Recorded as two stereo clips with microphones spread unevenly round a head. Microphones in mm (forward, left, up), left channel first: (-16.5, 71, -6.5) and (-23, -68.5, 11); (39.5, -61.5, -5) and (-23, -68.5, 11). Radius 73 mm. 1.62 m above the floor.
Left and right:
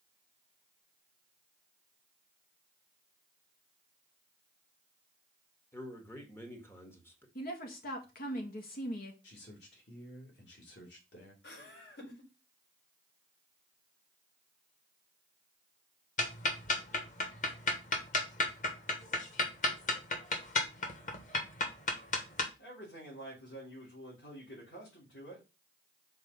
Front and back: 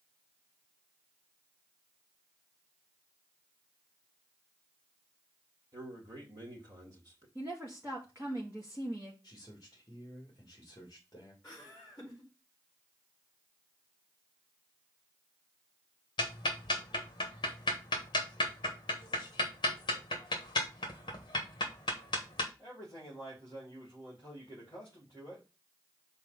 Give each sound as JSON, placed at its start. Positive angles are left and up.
{"t": 5.7, "sound": "a man speaking", "azimuth_deg": 165, "distance_m": 2.0}
{"t": 7.3, "sound": "a woman speaking", "azimuth_deg": 115, "distance_m": 1.9}
{"t": 9.2, "sound": "a man speaking", "azimuth_deg": 70, "distance_m": 3.0}
{"t": 11.4, "sound": "laughter", "azimuth_deg": 90, "distance_m": 4.0}
{"t": 16.2, "sound": "ticking", "azimuth_deg": 40, "distance_m": 1.2}
{"t": 22.6, "sound": "a man speaking", "azimuth_deg": 70, "distance_m": 3.5}